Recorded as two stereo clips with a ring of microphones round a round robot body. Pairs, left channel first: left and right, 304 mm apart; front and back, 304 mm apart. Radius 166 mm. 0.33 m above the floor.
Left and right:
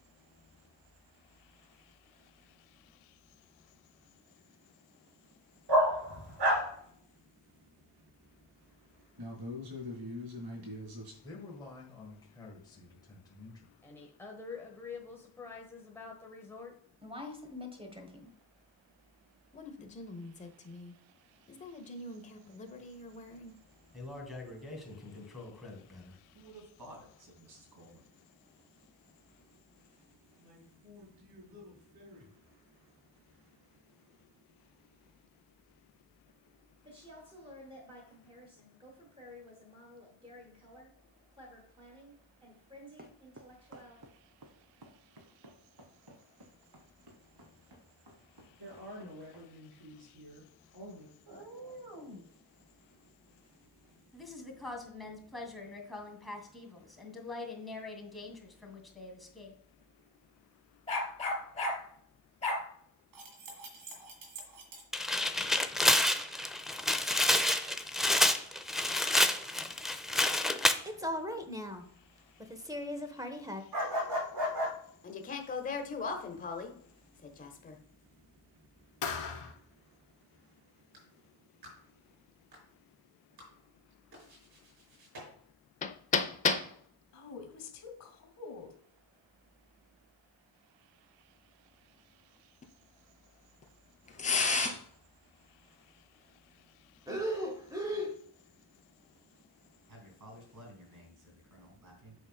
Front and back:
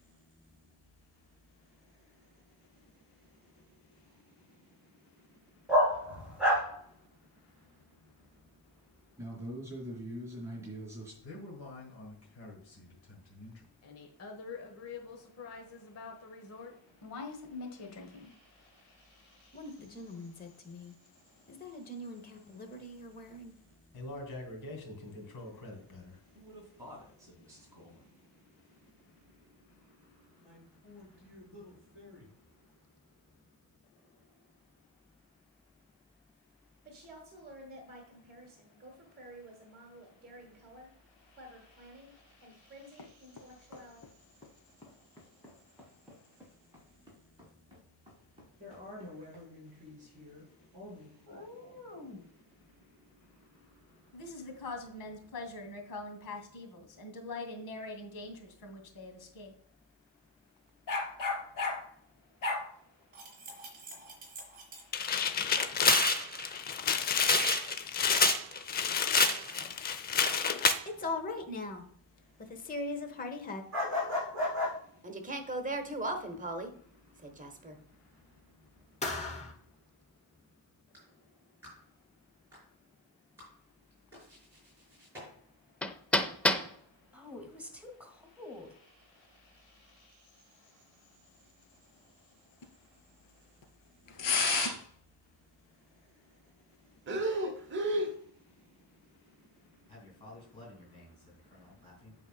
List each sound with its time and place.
5.7 s a dog barking: 95° right, 2.5 m
9.2 s a man speaking: 95° right, 4 m
11.2 s a man speaking: 15° left, 1.8 m
13.8 s a woman speaking: 10° left, 1.2 m
17.0 s a woman speaking: 20° right, 1.6 m
19.5 s a woman speaking: 40° left, 1.2 m
23.9 s a man speaking: straight ahead, 2.5 m
26.4 s a man speaking: 100° right, 2.5 m
30.4 s a man speaking: 95° right, 5.5 m
36.9 s a woman speaking: 150° right, 1.5 m
43.0 s footsteps: 30° right, 1.3 m; by 49.5 s 110° right, 4 m
48.6 s a woman speaking: 110° right, 4.5 m
51.2 s a cat meowing: 120° right, 5.5 m
54.1 s a woman speaking: straight ahead, 2 m
60.9 s a dog barking: 20° left, 3.5 m
63.1 s cutlery clinking: 115° right, 1.8 m
64.9 s tearing paper: straight ahead, 0.6 m
70.8 s a woman speaking: 20° right, 0.9 m
73.7 s a dog barking: 125° right, 5 m
75.0 s a woman speaking: 135° left, 1.1 m
79.0 s a thud: 70° left, 1.8 m
80.9 s a clap: 100° right, 5 m
85.8 s hammering: 80° left, 0.6 m
87.1 s a woman speaking: 95° left, 1.8 m
92.6 s a splash: 20° left, 1.6 m
97.1 s breathing: 160° right, 0.9 m
99.9 s a man speaking: 75° right, 3.5 m